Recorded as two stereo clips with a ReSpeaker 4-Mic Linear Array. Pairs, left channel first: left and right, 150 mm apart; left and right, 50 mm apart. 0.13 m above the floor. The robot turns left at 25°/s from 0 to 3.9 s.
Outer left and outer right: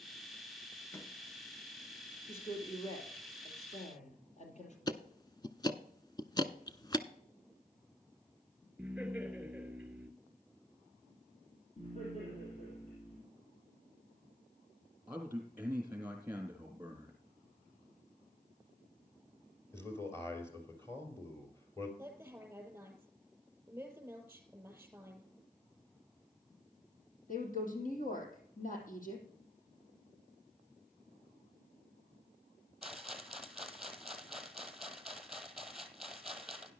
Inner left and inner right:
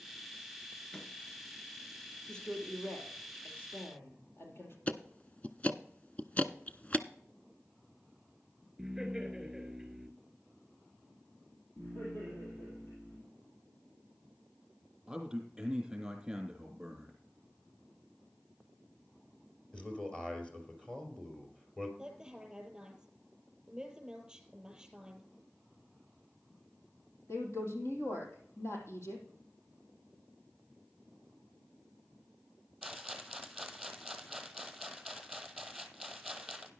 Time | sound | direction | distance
0.9 | a microwave | 20° left (ahead or behind) | 1.6 m
2.3 | a woman speaking | 165° left | 3.5 m
4.9 | ticking | 30° left (ahead or behind) | 0.7 m
8.8 | laughter | 5° right (ahead or behind) | 3 m
11.8 | laughter | 45° left (ahead or behind) | 4 m
15.1 | a man speaking | 10° right (ahead or behind) | 3 m
19.7 | a man speaking | 15° left (ahead or behind) | 3 m
22.0 | a woman speaking | 10° right (ahead or behind) | 4 m
27.3 | a woman speaking | 60° left (ahead or behind) | 4 m
32.8 | a rattle | centre (ahead or behind) | 1.3 m